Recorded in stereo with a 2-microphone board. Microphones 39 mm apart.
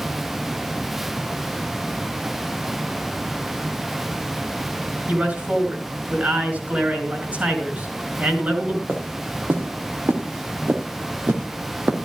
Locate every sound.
5.1 s a man speaking: 45° right (ahead or behind), 4.5 m
8.9 s footsteps: 75° right (ahead or behind), 4.5 m; by 12.1 s 80° right, 2.5 m